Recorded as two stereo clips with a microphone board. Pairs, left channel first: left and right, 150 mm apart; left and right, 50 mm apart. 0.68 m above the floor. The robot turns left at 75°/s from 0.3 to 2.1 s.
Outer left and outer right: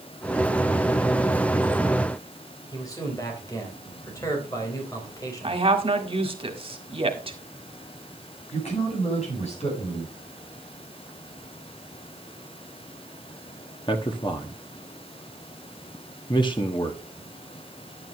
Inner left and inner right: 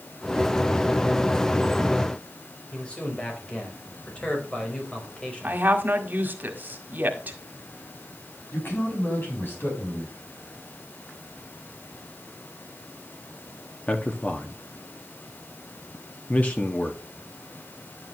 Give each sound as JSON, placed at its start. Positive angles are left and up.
{"t": 2.7, "sound": "a man speaking", "side_deg": 25, "distance_m": 4.0}
{"t": 5.4, "sound": "a woman speaking", "side_deg": -40, "distance_m": 1.9}
{"t": 8.5, "sound": "a man speaking", "side_deg": 50, "distance_m": 6.0}
{"t": 13.9, "sound": "a man speaking", "side_deg": 35, "distance_m": 0.9}